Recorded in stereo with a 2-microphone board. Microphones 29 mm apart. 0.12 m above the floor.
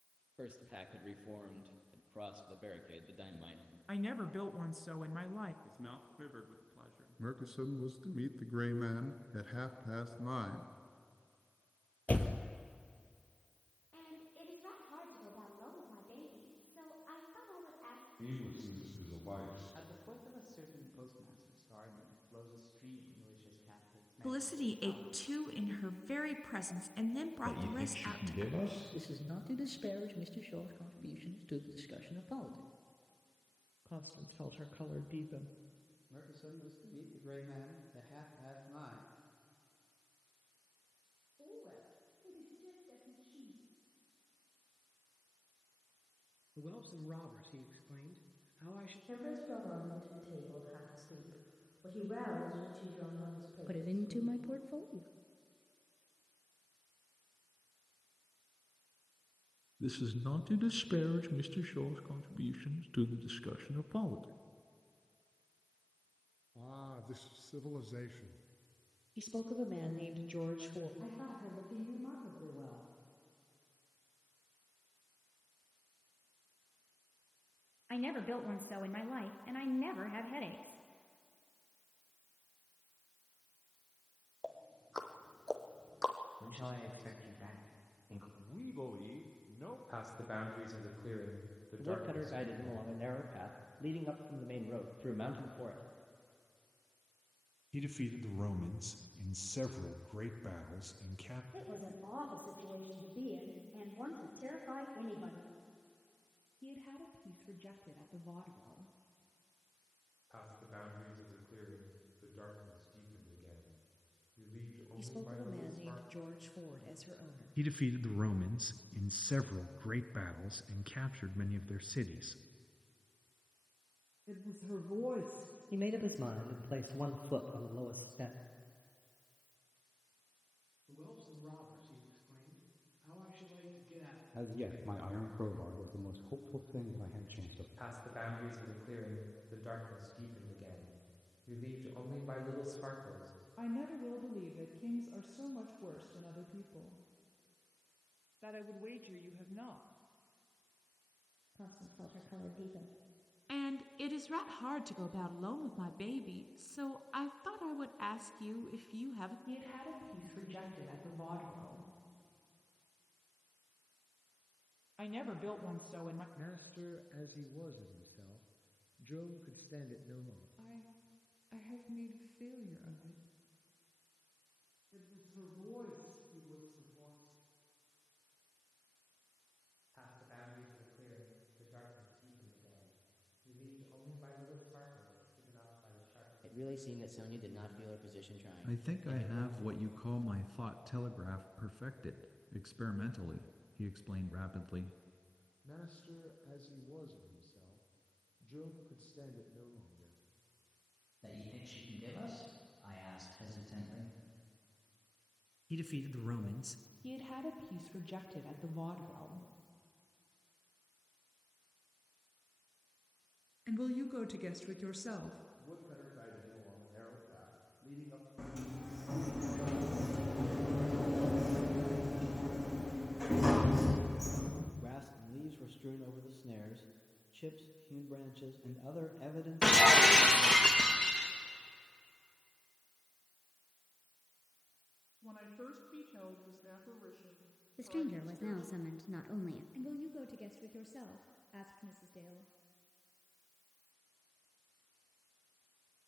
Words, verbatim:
First attack had reformed and crossed the barricade, the dynamite. I never built one so in my life. His mouth quivered with pleasure. Murchison was to meet the gray man at half past nine. And it is not hard to go down low with my baby, so I thought I would ask... Needless is a vice. At the foot of a certain postmaster's garden flows a stream in which his captive... Felicity ate two in her very presence and then brought the rest out to give us. This is not to disparage Mister Shaw's contributions to the discussion of politics. Constance felt her color deepen. Murchison was to meet the gray man at half past nine. Oh, well, it is just as he chooses. The Wells and Robert, he explained. How I should... Empress brought on to the table half asleep, but he roused when she drummed on his plate. Put it into my portfolio. This is not to disparage Mister Shaw's contributions to the discussion of politics. Ah, this civilization. He spoke of a man named George Ford. I thought her looking remarkably well. I never built one so in my life, and I never have headaches. When shall I expect you back? We believe no. Past the boundaries of the clearing, the, the woodcutter guided him along a narrow path leading up from the main road through a mountain forest. He defeated the Romans in several great battles and captured. It was an awful situation to be in, and one to terrify anybody. He had had a piece rejected at the vaudeville. Past the boundaries of the clearing, the darkness deepened again. He spoke of a man named George Ford as her owner. He defeated the Romans in several great battles and captured many of their cities. It was her voice. He made up his mind and placed one foot on the lowest step. The Wells and Roberts, he explained. How I should like to get at it. As yet, my iron crowbar was the most hopeful thing I had chance of. Past the boundaries of the clearing, the darkness deepened again, relieved only by little sparkles. I never will believe that kings are so much worse than other people. That I would wager you have not. Constance felt her color deepen. And it is rather hard to go about alone with my baby, so I thought I would ask you if you have... He had had a piece rejected at the vaudeville. I never built one so in my... Master as he was of himself, Joe could stand it no more. I... I have made a failure of it. It was her voice he was the voice. Past the boundaries of the clearing, the darkness deepened again, relieved only by little sparkles given off by the sharp. It really seemed that Sonia did not feel her position trying. I think I have what you call my thought telegraph perfected, experimentally, he explained rapidly. Master as he was of himself, Job could stand it no longer. That you think she can give us? I asked hesitantly. He defeated the Romans. He had had a piece rejected at the vaudeville. And will you go to Guestwick yourself? Woodcutter guided him along a narrow path, leading up Grass and leaves were strewn over the snares, chips, hewn branches, and other evidence. When I first beheld this apparition... The stranger was now summoned not only... And will you go to Guestwick yourself? Asked Missus Dale.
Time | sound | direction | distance
0.4 | a man speaking | 35° right (ahead or behind) | 3 m
3.9 | a woman speaking | 10° right (ahead or behind) | 1.5 m
5.6 | a man speaking | 10° right (ahead or behind) | 2.0 m
7.2 | a man speaking | 15° right (ahead or behind) | 1.8 m
12.1 | a door slam | 55° left (ahead or behind) | 2 m
13.9 | a woman speaking | 80° left | 8.5 m
18.2 | a man speaking | 45° right (ahead or behind) | 7.5 m
19.7 | a man speaking | 25° right (ahead or behind) | 6 m
24.2 | a woman speaking | 15° left (ahead or behind) | 1.8 m
27.4 | a man speaking | 10° left (ahead or behind) | 2.5 m
28.9 | a man speaking | centre (ahead or behind) | 2.5 m
33.9 | a woman speaking | 50° right (ahead or behind) | 2 m
36.1 | a man speaking | 25° left (ahead or behind) | 4.5 m
41.4 | a woman speaking | 45° right (ahead or behind) | 5.5 m
46.6 | a man speaking | 50° left (ahead or behind) | 2.5 m
49.1 | a woman speaking | 15° right (ahead or behind) | 8.5 m
53.7 | a woman speaking | 5° right (ahead or behind) | 1.7 m
59.8 | a man speaking | 10° right (ahead or behind) | 1.5 m
66.5 | a man speaking | 5° right (ahead or behind) | 1.5 m
69.2 | a woman speaking | 30° right (ahead or behind) | 3.5 m
71.0 | a woman speaking | 45° left (ahead or behind) | 5.5 m
77.9 | a woman speaking | 55° left (ahead or behind) | 2 m
84.4 | ticking | 20° left (ahead or behind) | 2 m
86.4 | a man speaking | 75° right (ahead or behind) | 7 m
88.4 | a man speaking | 65° left (ahead or behind) | 3.5 m
89.9 | a man speaking | 25° right (ahead or behind) | 6 m
91.8 | a man speaking | 50° right (ahead or behind) | 3 m
97.7 | a man speaking | 15° left (ahead or behind) | 2.5 m
101.5 | a woman speaking | 80° right | 7 m
106.6 | a woman speaking | 55° left (ahead or behind) | 2.5 m
110.3 | a man speaking | 30° left (ahead or behind) | 9.5 m
115.0 | a woman speaking | 5° right (ahead or behind) | 3 m
117.6 | a man speaking | 35° right (ahead or behind) | 1.3 m
124.3 | a woman speaking | 65° right (ahead or behind) | 2.5 m
125.7 | a man speaking | 65° right (ahead or behind) | 3 m
130.9 | a man speaking | 40° right (ahead or behind) | 10 m
134.3 | a man speaking | 55° right (ahead or behind) | 3.5 m
137.8 | a man speaking | 20° left (ahead or behind) | 8 m
143.6 | a woman speaking | 5° left (ahead or behind) | 3 m
148.4 | a woman speaking | 60° right (ahead or behind) | 2 m
151.6 | a woman speaking | 45° right (ahead or behind) | 3 m
153.5 | a woman speaking | 20° left (ahead or behind) | 1.3 m
159.5 | a woman speaking | 55° left (ahead or behind) | 8.5 m
165.0 | a woman speaking | 35° right (ahead or behind) | 3 m
166.3 | a man speaking | 50° left (ahead or behind) | 2 m
170.6 | a woman speaking | 5° right (ahead or behind) | 3 m
174.9 | a woman speaking | 45° left (ahead or behind) | 6.5 m
179.9 | a man speaking | 55° left (ahead or behind) | 9.5 m
186.4 | a man speaking | 15° right (ahead or behind) | 3.5 m
188.6 | a man speaking | 15° right (ahead or behind) | 1.3 m
195.6 | a man speaking | 40° left (ahead or behind) | 4 m
201.2 | a man speaking | 25° left (ahead or behind) | 7.5 m
205.7 | a man speaking | 10° left (ahead or behind) | 1.8 m
207.0 | a woman speaking | 25° right (ahead or behind) | 4 m
213.7 | a woman speaking | 5° right (ahead or behind) | 2 m
215.6 | a man speaking | 55° left (ahead or behind) | 6 m
218.4 | a sliding door | 20° right (ahead or behind) | 3.5 m
224.8 | a man speaking | 5° right (ahead or behind) | 3 m
229.6 | breaking glass | 25° left (ahead or behind) | 4 m
235.2 | a woman speaking | 25° left (ahead or behind) | 4.5 m
237.8 | a woman speaking | 15° left (ahead or behind) | 1.7 m
239.7 | a woman speaking | 20° right (ahead or behind) | 2 m